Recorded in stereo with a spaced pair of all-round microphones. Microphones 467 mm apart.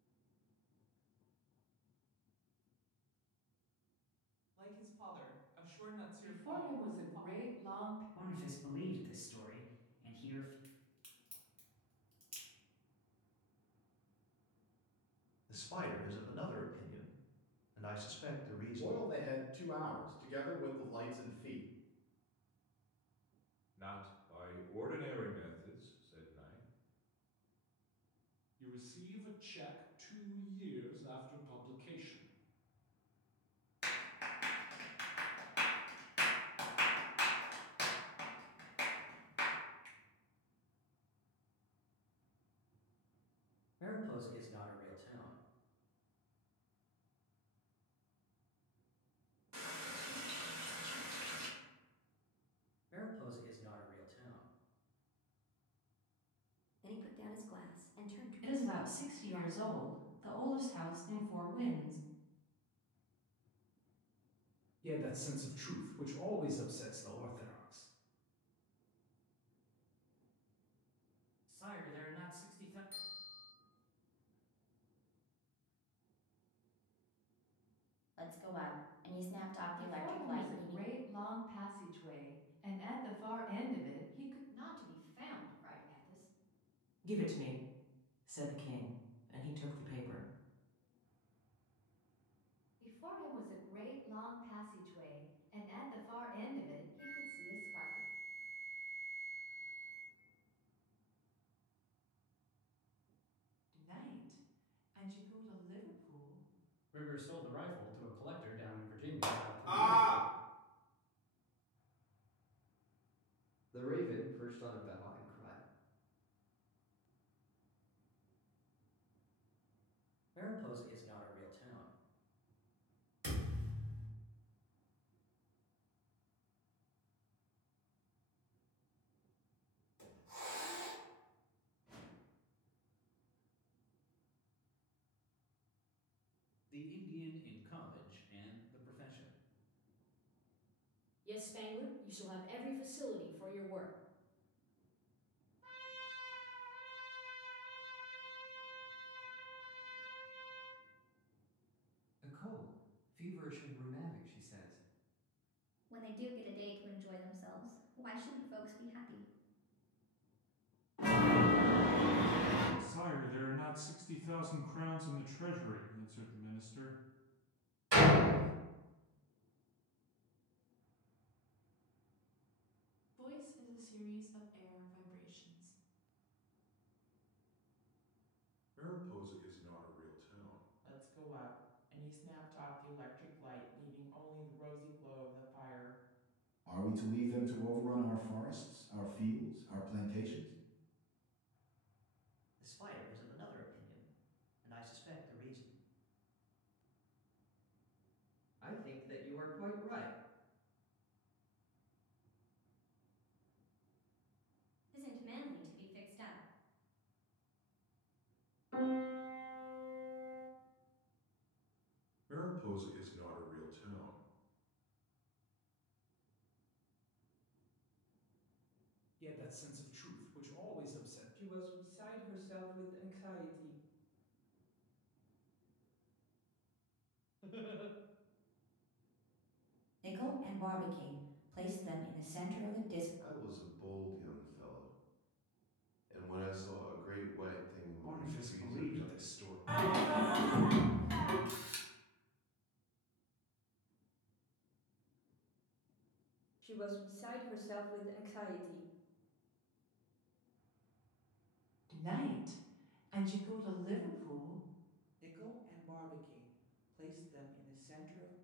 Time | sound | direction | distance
4.6 | a woman speaking | 75° right (ahead or behind) | 0.8 m
6.2 | a woman speaking | 70° right (ahead or behind) | 0.8 m
8.2 | a man speaking | 55° left (ahead or behind) | 0.6 m
10.6 | a crack | 50° right (ahead or behind) | 1.4 m
15.5 | a man speaking | 75° left (ahead or behind) | 0.7 m
18.8 | a man speaking | 30° left (ahead or behind) | 0.6 m
23.8 | a man speaking | 5° right (ahead or behind) | 0.8 m
28.6 | a man speaking | 20° right (ahead or behind) | 1.1 m
33.8 | a clap | 25° left (ahead or behind) | 0.6 m
39.9 | a finger snap | 65° right (ahead or behind) | 0.8 m
43.8 | a man speaking | 70° left (ahead or behind) | 0.5 m
49.5 | a running tap | 35° right (ahead or behind) | 0.7 m
52.9 | a man speaking | 25° left (ahead or behind) | 0.8 m
56.8 | a woman speaking | 10° left (ahead or behind) | 0.6 m
58.4 | a woman speaking | 45° right (ahead or behind) | 0.9 m
64.8 | a man speaking | 5° right (ahead or behind) | 1.0 m
71.5 | a man speaking | centre (ahead or behind) | 1.1 m
72.9 | a bell | 5° left (ahead or behind) | 1.5 m
78.2 | a woman speaking | 65° left (ahead or behind) | 0.7 m
79.8 | a woman speaking | centre (ahead or behind) | 1.2 m
84.5 | a woman speaking | 80° right | 1.0 m
87.0 | a woman speaking | 50° right (ahead or behind) | 1.0 m
92.8 | a woman speaking | 75° left (ahead or behind) | 0.9 m
97.0 | a flute | centre (ahead or behind) | 1.5 m
103.7 | a woman speaking | 35° right (ahead or behind) | 0.8 m
106.9 | a man speaking | 80° left | 0.9 m
109.2 | a scream | 10° right (ahead or behind) | 0.9 m
113.7 | a man speaking | 5° left (ahead or behind) | 1.0 m
120.3 | a man speaking | 10° left (ahead or behind) | 0.7 m
123.2 | a thud | 55° right (ahead or behind) | 1.1 m
130.0 | a hiss | 40° left (ahead or behind) | 1.1 m
131.9 | a whoosh | centre (ahead or behind) | 1.1 m
136.7 | a man speaking | 20° left (ahead or behind) | 0.6 m
141.2 | a woman speaking | 5° right (ahead or behind) | 0.7 m
145.6 | a trumpet | 15° right (ahead or behind) | 0.6 m
152.2 | a man speaking | centre (ahead or behind) | 1.3 m
155.9 | a woman speaking | 20° right (ahead or behind) | 0.6 m
161.0 | a chime | 45° left (ahead or behind) | 1.0 m
162.8 | a man speaking | 65° left (ahead or behind) | 1.2 m
167.9 | a door slam | 60° right (ahead or behind) | 1.0 m
173.2 | a woman speaking | 40° left (ahead or behind) | 0.7 m
178.8 | a man speaking | 30° right (ahead or behind) | 0.8 m
180.8 | a woman speaking | 60° right (ahead or behind) | 1.1 m
186.7 | a man speaking | 70° right (ahead or behind) | 1.2 m
192.6 | a man speaking | 60° right (ahead or behind) | 0.7 m
198.6 | a woman speaking | 5° right (ahead or behind) | 1.3 m
204.9 | a woman speaking | 45° right (ahead or behind) | 0.8 m
208.7 | a piano | 30° left (ahead or behind) | 1.0 m
212.3 | a man speaking | 30° right (ahead or behind) | 0.7 m
219.2 | a man speaking | 15° left (ahead or behind) | 0.6 m
221.3 | a woman speaking | 85° right | 0.9 m
227.4 | laughter | 10° left (ahead or behind) | 0.5 m
230.0 | a woman speaking | 65° right (ahead or behind) | 0.8 m
233.2 | a man speaking | 60° left (ahead or behind) | 0.8 m
238.0 | a man speaking | 10° right (ahead or behind) | 0.6 m
239.7 | singing | centre (ahead or behind) | 1.3 m
241.4 | a camera shutter | 5° right (ahead or behind) | 0.5 m
246.6 | a woman speaking | 5° left (ahead or behind) | 0.6 m
251.9 | a woman speaking | 10° right (ahead or behind) | 1.1 m
255.2 | a woman speaking | 20° right (ahead or behind) | 0.7 m